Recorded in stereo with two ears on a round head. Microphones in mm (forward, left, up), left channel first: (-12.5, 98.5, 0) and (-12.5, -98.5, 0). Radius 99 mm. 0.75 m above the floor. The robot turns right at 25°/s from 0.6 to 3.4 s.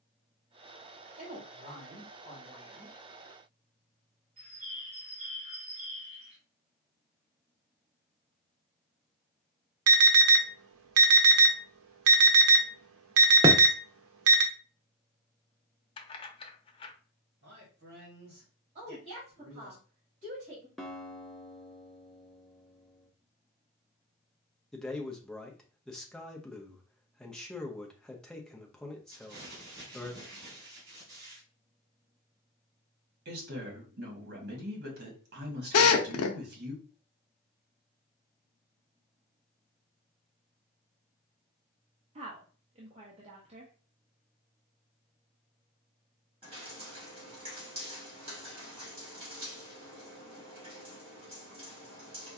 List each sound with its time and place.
1.2 s a woman speaking: 65° right, 2.5 m; by 2.9 s 25° right, 2.5 m
4.4 s a bird: 30° right (ahead or behind), 1.4 m
9.9 s an alarm: 70° right (ahead or behind), 0.7 m
13.4 s a thud: 15° right (ahead or behind), 0.5 m
16.0 s keys jangling: 25° left (ahead or behind), 0.5 m
17.4 s a man speaking: 45° right (ahead or behind), 1.5 m
18.8 s a woman speaking: 35° right (ahead or behind), 2 m
20.8 s a guitar: centre (ahead or behind), 0.6 m
24.7 s a man speaking: 5° left (ahead or behind), 0.7 m
29.1 s crumpling: 50° right (ahead or behind), 1.7 m
33.2 s a woman speaking: 50° right (ahead or behind), 1.5 m
35.7 s a drill: 75° left (ahead or behind), 0.6 m
42.1 s a woman speaking: 30° right (ahead or behind), 0.7 m
46.4 s dripping: 25° right (ahead or behind), 2 m